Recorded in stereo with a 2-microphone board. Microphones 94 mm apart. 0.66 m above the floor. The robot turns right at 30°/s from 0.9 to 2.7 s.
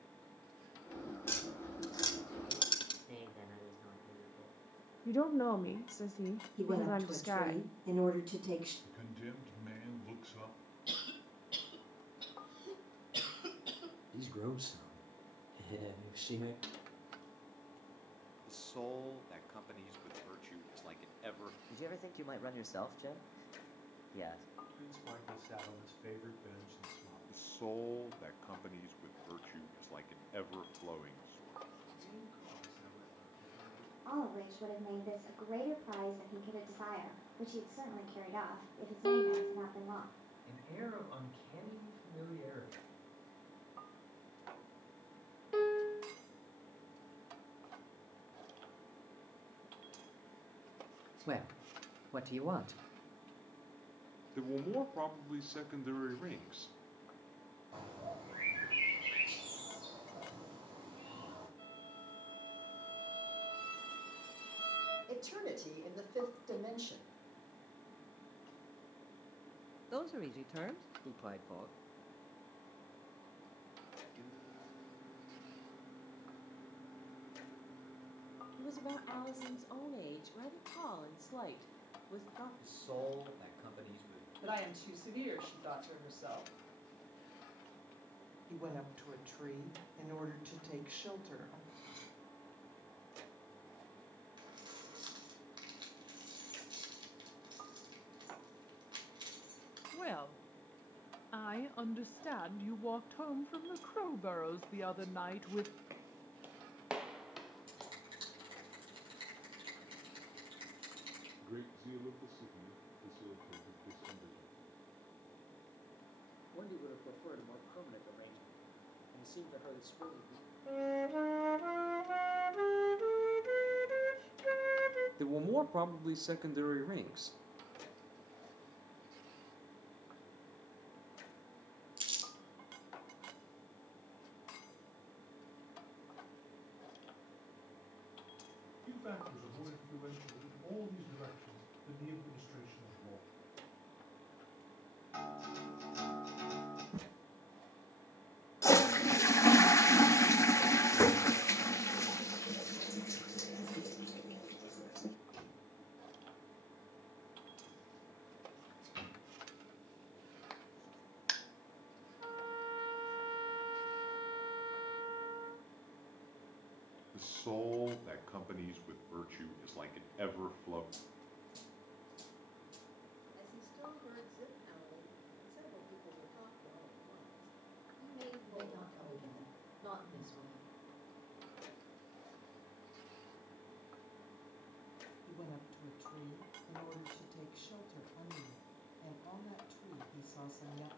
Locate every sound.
1.3 s tapping: 25° left (ahead or behind), 1.4 m; by 3.0 s 70° left (ahead or behind), 1.4 m
3.1 s a man speaking: 10° right (ahead or behind), 2.5 m
5.0 s a woman speaking: 40° left (ahead or behind), 0.6 m
6.6 s a woman speaking: 75° right (ahead or behind), 7.5 m
8.8 s a man speaking: centre (ahead or behind), 2.5 m
10.9 s a cough: 65° right (ahead or behind), 3.5 m
14.1 s a man speaking: 60° right (ahead or behind), 1.6 m
16.6 s a snare drum: 15° right (ahead or behind), 1.4 m
18.5 s a man speaking: 5° left (ahead or behind), 0.9 m
21.7 s a man speaking: 35° left (ahead or behind), 0.8 m
24.8 s a man speaking: 25° right (ahead or behind), 3 m
27.3 s a man speaking: 25° left (ahead or behind), 0.6 m
31.9 s a man speaking: 85° right, 7 m
34.0 s a woman speaking: 45° right (ahead or behind), 2 m
39.0 s a piano: 60° left (ahead or behind), 0.9 m
40.5 s a man speaking: 80° right, 7.5 m
45.5 s a piano: 5° right (ahead or behind), 2 m
51.3 s a man speaking: 30° right (ahead or behind), 1.0 m
54.4 s a man speaking: 10° right (ahead or behind), 1.4 m
57.7 s a bird: 80° right, 4.5 m
61.6 s a violin: 90° right, 8.5 m
65.1 s a woman speaking: 45° right (ahead or behind), 3 m
69.9 s a man speaking: 5° right (ahead or behind), 0.5 m
74.2 s singing: centre (ahead or behind), 1.9 m
78.6 s a woman speaking: 45° left (ahead or behind), 1.5 m
82.6 s a man speaking: 80° right, 3 m
84.4 s a woman speaking: 65° right (ahead or behind), 3.5 m
88.5 s a woman speaking: 15° right (ahead or behind), 2.5 m
91.7 s cutlery clinking: 75° right (ahead or behind), 7.5 m
94.4 s keys jangling: 60° right (ahead or behind), 2 m
99.9 s a woman speaking: 20° left (ahead or behind), 0.6 m
105.9 s footsteps: 35° right (ahead or behind), 0.8 m; by 107.9 s 5° left (ahead or behind), 1.4 m
107.7 s a finger snap: 80° right, 5.5 m
111.4 s a man speaking: 40° right (ahead or behind), 1.3 m
116.5 s a man speaking: 55° left (ahead or behind), 1.5 m
120.7 s a flute: 5° right (ahead or behind), 0.8 m
125.2 s a man speaking: 50° right (ahead or behind), 0.9 m
132.0 s crumpling: 75° right (ahead or behind), 1.3 m
138.8 s a man speaking: 15° right (ahead or behind), 3.5 m
145.1 s a guitar: 25° right (ahead or behind), 4 m
146.9 s a whoosh: 35° right (ahead or behind), 0.6 m
148.6 s a toilet flushing: 35° left (ahead or behind), 0.6 m
155.3 s a drawer: 50° right (ahead or behind), 4.5 m
160.5 s a crack: 5° left (ahead or behind), 1.2 m
162.2 s a trumpet: 70° right (ahead or behind), 1.0 m
167.1 s a man speaking: 20° right (ahead or behind), 1.5 m
170.9 s a dropped coin: 60° right (ahead or behind), 3.5 m
173.3 s a woman speaking: 55° right (ahead or behind), 3 m
178.4 s a woman speaking: 85° right, 8.5 m
185.3 s a woman speaking: 75° left (ahead or behind), 2.5 m